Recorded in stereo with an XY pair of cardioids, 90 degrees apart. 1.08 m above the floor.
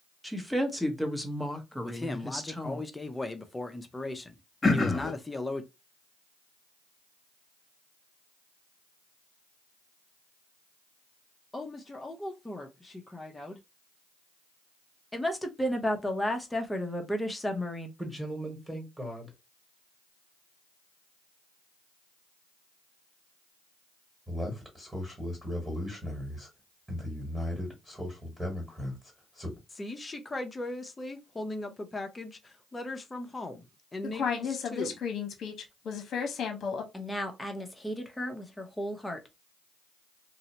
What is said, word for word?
She fancied there was mockery With him, in his logic tone. always gave way before inspiration. He was not a theologian. "Oh, Mister Oglethorpe," she cried out. It must have been about the last effort of a British submarine. "But gentlemen, thank God." Left socialist revolutionaries and the United Social Democrats. So See, she cried joyously, holding up a package. Letters from home. And The quietness of this greeting speech was a fair sample of... And now Agnes hated her with her whole heart.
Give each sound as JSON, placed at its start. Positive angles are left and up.
{"t": 0.2, "sound": "a woman speaking", "azimuth_deg": -5, "distance_m": 0.8}
{"t": 1.8, "sound": "a man speaking", "azimuth_deg": 15, "distance_m": 0.6}
{"t": 4.6, "sound": "throat clearing", "azimuth_deg": 25, "distance_m": 0.9}
{"t": 11.5, "sound": "a woman speaking", "azimuth_deg": 10, "distance_m": 0.6}
{"t": 15.1, "sound": "a woman speaking", "azimuth_deg": 10, "distance_m": 0.7}
{"t": 18.0, "sound": "a man speaking", "azimuth_deg": -5, "distance_m": 1.4}
{"t": 24.3, "sound": "a man speaking", "azimuth_deg": -5, "distance_m": 1.5}
{"t": 29.7, "sound": "a woman speaking", "azimuth_deg": 20, "distance_m": 0.6}
{"t": 34.0, "sound": "a woman speaking", "azimuth_deg": 65, "distance_m": 0.9}
{"t": 36.9, "sound": "a woman speaking", "azimuth_deg": 5, "distance_m": 0.8}